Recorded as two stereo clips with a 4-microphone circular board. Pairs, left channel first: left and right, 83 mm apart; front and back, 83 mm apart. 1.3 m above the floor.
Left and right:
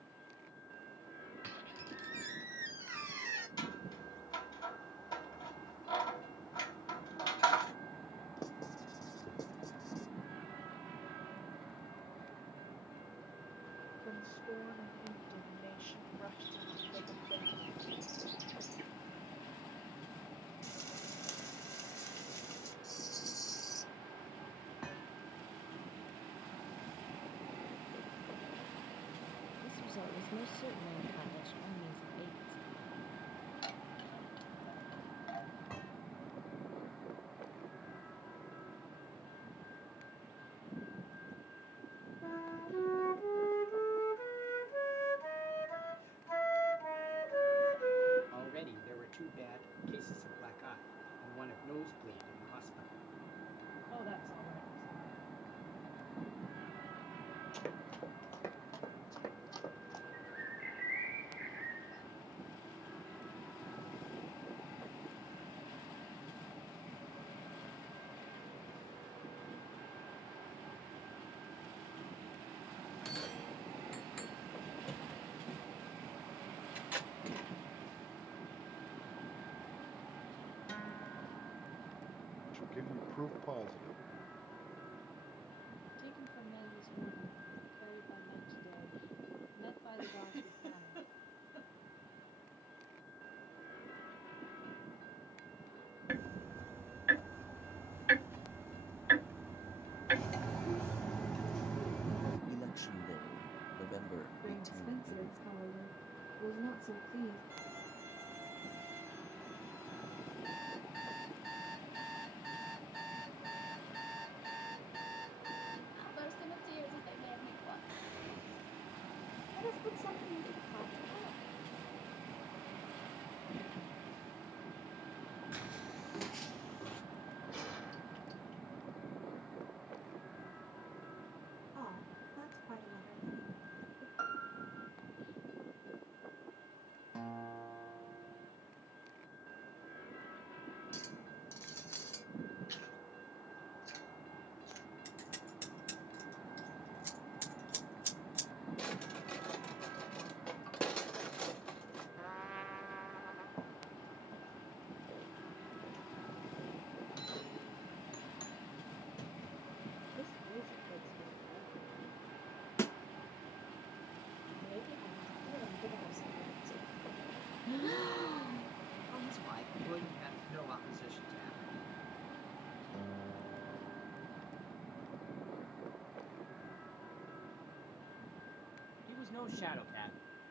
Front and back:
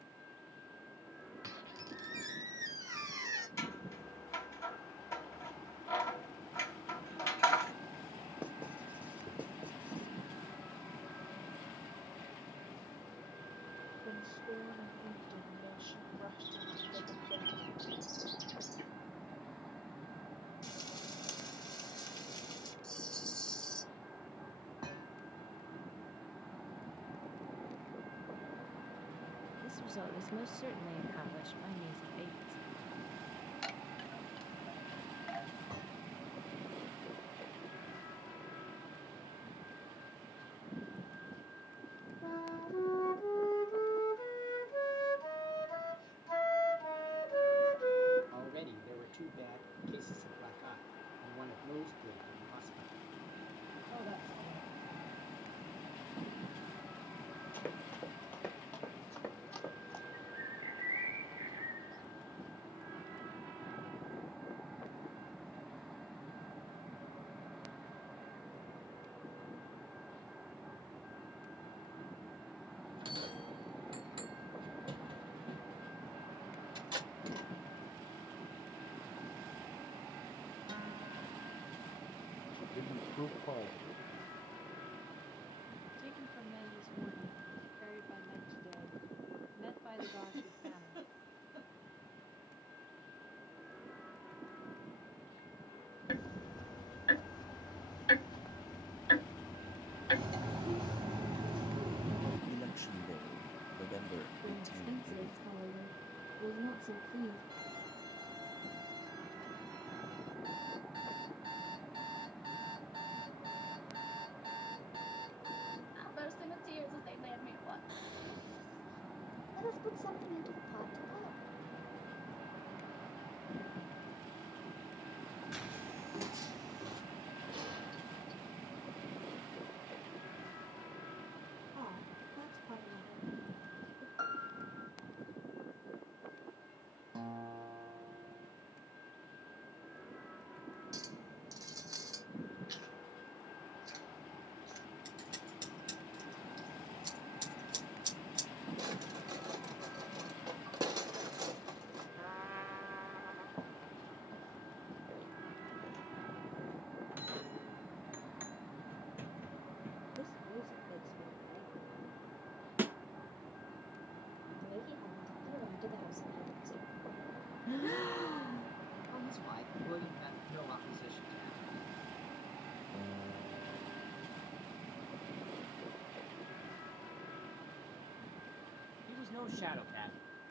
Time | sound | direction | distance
1.4 | a squeak | 150° right | 1.7 m
3.6 | scissors | 55° left | 2.0 m
8.4 | writing | 115° left | 0.8 m
14.1 | a woman speaking | 165° left | 1.9 m
16.4 | a bird | 145° right | 2.5 m
20.6 | frying | 35° left | 1.8 m
22.8 | a rattle | 80° left | 0.6 m
24.8 | a thud | 165° right | 1.1 m
29.6 | a woman speaking | 100° left | 0.5 m
33.6 | a chime | 80° left | 0.8 m
35.7 | a thud | 170° left | 2.5 m
42.2 | a flute | 30° left | 1.1 m
48.3 | a man speaking | 165° left | 2.5 m
53.9 | a woman speaking | 175° right | 1.5 m
57.5 | running footsteps | 15° left | 1.3 m
60.1 | a bird | 170° right | 1.7 m
72.8 | a bell | 175° left | 1.0 m
76.8 | tape being pulled | 160° right | 2.5 m
80.7 | a guitar | 165° left | 1.5 m
82.5 | a man speaking | 10° left | 0.9 m
86.0 | a woman speaking | 105° left | 1.3 m
90.0 | a giggle | 150° right | 2.0 m
96.1 | ticking | 30° right | 0.8 m
100.1 | cutlery clinking | 170° left | 1.9 m
102.5 | a man speaking | 50° left | 0.6 m
104.4 | a woman speaking | 165° right | 2 m
107.5 | a violin | 160° right | 3 m
110.4 | an alarm clock | 175° right | 3 m
116.0 | a woman speaking | 75° left | 2 m
117.9 | whispering | 155° right | 2 m
119.5 | a woman speaking | 35° left | 1.3 m
125.5 | footsteps | 110° right | 1.3 m
127.5 | a gunshot | 170° right | 3.5 m
131.8 | a woman speaking | 145° right | 2.5 m
134.2 | a piano | 145° left | 1.4 m
137.2 | a guitar | 170° right | 0.9 m
140.9 | a clink | 145° left | 0.8 m
142.7 | chewing | 140° right | 2.5 m
145.1 | scissors | 155° right | 2.5 m
148.8 | a drawer | 165° left | 1.0 m
152.2 | a trumpet | 160° right | 0.6 m
153.6 | footsteps | 145° right | 2.5 m
157.1 | a bell | 115° left | 0.7 m
160.2 | a woman speaking | 145° right | 3 m
162.8 | a snare drum | 130° left | 0.5 m
164.6 | a woman speaking | 165° left | 2 m
167.7 | a gasp | 55° left | 1.2 m
169.1 | a man speaking | 5° right | 1.3 m
172.9 | a guitar | 175° right | 2.5 m
179.1 | a man speaking | 135° left | 1.3 m